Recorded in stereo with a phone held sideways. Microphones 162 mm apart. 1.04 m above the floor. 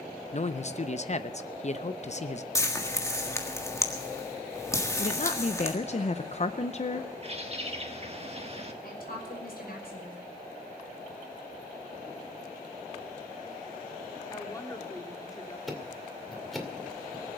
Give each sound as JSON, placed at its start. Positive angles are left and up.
{"t": 0.3, "sound": "a man speaking", "side_deg": 45, "distance_m": 0.7}
{"t": 2.5, "sound": "frying", "side_deg": 20, "distance_m": 1.5}
{"t": 5.0, "sound": "a woman speaking", "side_deg": 45, "distance_m": 0.6}
{"t": 7.2, "sound": "a bird", "side_deg": -40, "distance_m": 1.3}
{"t": 8.8, "sound": "a woman speaking", "side_deg": 70, "distance_m": 5.5}
{"t": 14.3, "sound": "a woman speaking", "side_deg": 20, "distance_m": 2.5}
{"t": 15.7, "sound": "ticking", "side_deg": 0, "distance_m": 2.0}